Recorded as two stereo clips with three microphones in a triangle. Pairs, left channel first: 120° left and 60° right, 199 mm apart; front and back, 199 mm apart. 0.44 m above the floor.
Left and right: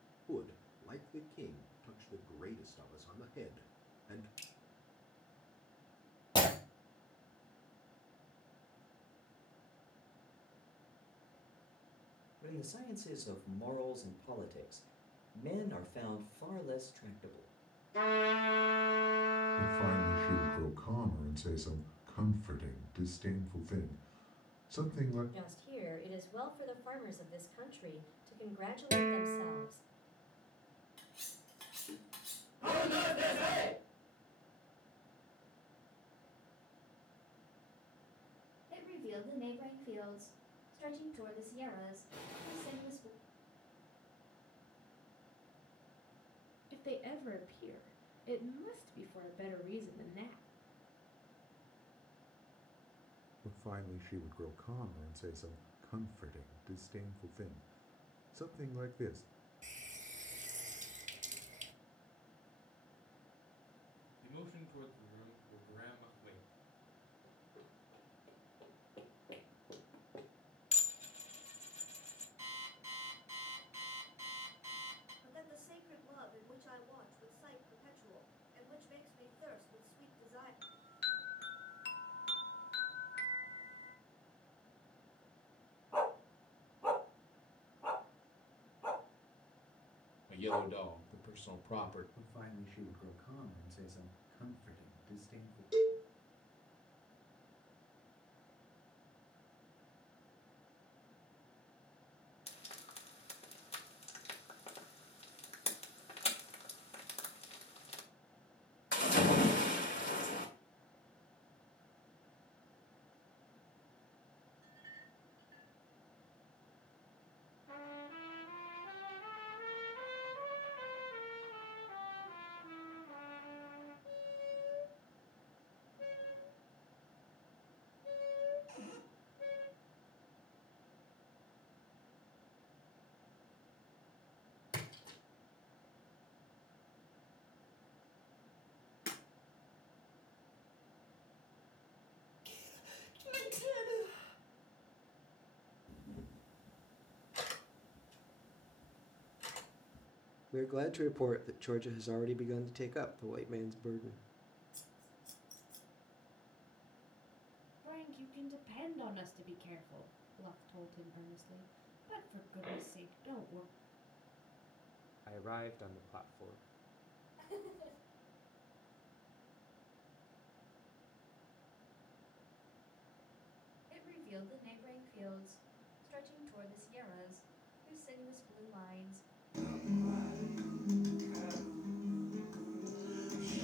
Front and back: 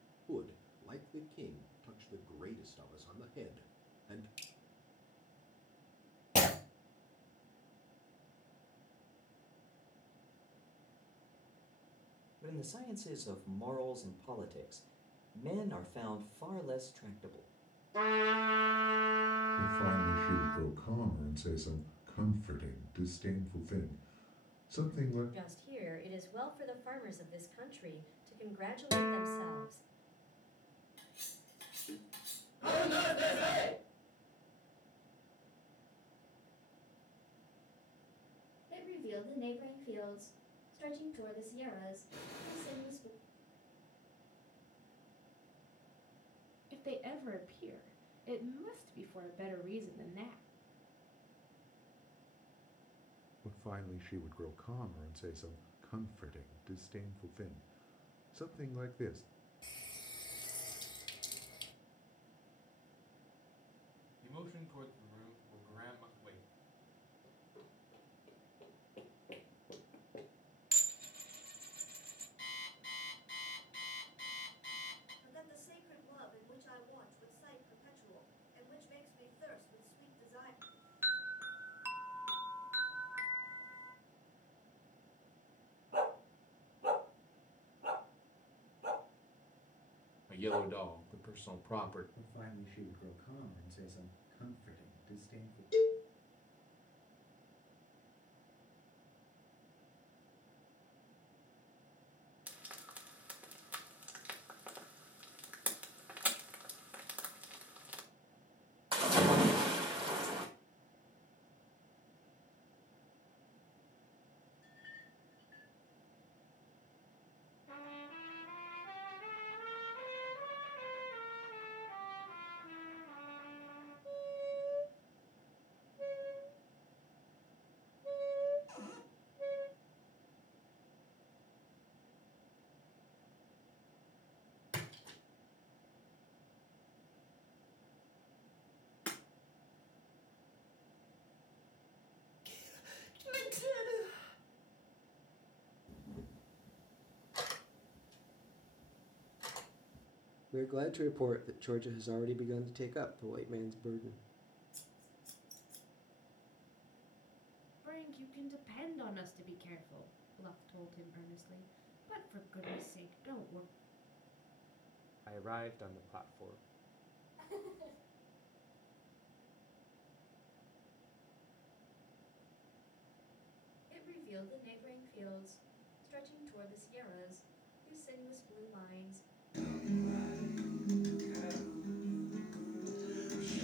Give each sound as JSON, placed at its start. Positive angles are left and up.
{"t": 0.3, "sound": "a man speaking", "azimuth_deg": 180, "distance_m": 0.9}
{"t": 4.4, "sound": "dripping", "azimuth_deg": -170, "distance_m": 2.5}
{"t": 6.3, "sound": "breaking glass", "azimuth_deg": 50, "distance_m": 3.5}
{"t": 12.4, "sound": "a man speaking", "azimuth_deg": 130, "distance_m": 1.8}
{"t": 17.9, "sound": "a trumpet", "azimuth_deg": 110, "distance_m": 3.5}
{"t": 19.6, "sound": "a man speaking", "azimuth_deg": 35, "distance_m": 3.5}
{"t": 25.3, "sound": "a woman speaking", "azimuth_deg": 180, "distance_m": 2.0}
{"t": 28.9, "sound": "a guitar", "azimuth_deg": -115, "distance_m": 0.7}
{"t": 31.0, "sound": "cutlery clinking", "azimuth_deg": 30, "distance_m": 2.5}
{"t": 32.6, "sound": "a shout", "azimuth_deg": 20, "distance_m": 4.0}
{"t": 38.7, "sound": "a woman speaking", "azimuth_deg": 25, "distance_m": 5.5}
{"t": 42.1, "sound": "an explosion", "azimuth_deg": 40, "distance_m": 4.0}
{"t": 46.7, "sound": "a woman speaking", "azimuth_deg": 140, "distance_m": 1.9}
{"t": 53.4, "sound": "a man speaking", "azimuth_deg": -105, "distance_m": 0.7}
{"t": 59.6, "sound": "a running tap", "azimuth_deg": -50, "distance_m": 0.6}
{"t": 64.2, "sound": "a man speaking", "azimuth_deg": 115, "distance_m": 3.0}
{"t": 67.2, "sound": "running footsteps", "azimuth_deg": 60, "distance_m": 4.5}
{"t": 70.7, "sound": "dishes clattering", "azimuth_deg": 165, "distance_m": 1.0}
{"t": 72.4, "sound": "an alarm clock", "azimuth_deg": 15, "distance_m": 5.0}
{"t": 75.2, "sound": "a woman speaking", "azimuth_deg": 25, "distance_m": 4.5}
{"t": 80.6, "sound": "a chime", "azimuth_deg": 100, "distance_m": 1.0}
{"t": 85.9, "sound": "a dog barking", "azimuth_deg": -155, "distance_m": 2.0}
{"t": 90.3, "sound": "a man speaking", "azimuth_deg": 80, "distance_m": 1.4}
{"t": 92.2, "sound": "a man speaking", "azimuth_deg": 30, "distance_m": 4.5}
{"t": 95.7, "sound": "a cowbell", "azimuth_deg": 5, "distance_m": 4.5}
{"t": 102.5, "sound": "frying", "azimuth_deg": 105, "distance_m": 1.4}
{"t": 108.9, "sound": "a splash", "azimuth_deg": 120, "distance_m": 3.0}
{"t": 114.6, "sound": "a clink", "azimuth_deg": 10, "distance_m": 5.0}
{"t": 117.7, "sound": "a trumpet", "azimuth_deg": 55, "distance_m": 5.0}
{"t": 124.0, "sound": "a squeak", "azimuth_deg": 105, "distance_m": 3.5}
{"t": 128.7, "sound": "a cupboard door", "azimuth_deg": 75, "distance_m": 2.5}
{"t": 134.7, "sound": "a splash", "azimuth_deg": 160, "distance_m": 3.0}
{"t": 139.1, "sound": "breaking glass", "azimuth_deg": 85, "distance_m": 3.0}
{"t": 142.4, "sound": "a sneeze", "azimuth_deg": 165, "distance_m": 3.0}
{"t": 145.9, "sound": "a camera shutter", "azimuth_deg": 70, "distance_m": 1.6}
{"t": 150.5, "sound": "a man speaking", "azimuth_deg": -150, "distance_m": 0.8}
{"t": 154.7, "sound": "scissors", "azimuth_deg": 10, "distance_m": 3.5}
{"t": 157.8, "sound": "a woman speaking", "azimuth_deg": -5, "distance_m": 1.8}
{"t": 162.6, "sound": "a pop", "azimuth_deg": 20, "distance_m": 1.9}
{"t": 165.3, "sound": "a man speaking", "azimuth_deg": 150, "distance_m": 0.8}
{"t": 167.4, "sound": "laughter", "azimuth_deg": 165, "distance_m": 2.0}
{"t": 173.9, "sound": "a woman speaking", "azimuth_deg": 20, "distance_m": 3.0}
{"t": 179.5, "sound": "a guitar", "azimuth_deg": 15, "distance_m": 3.5}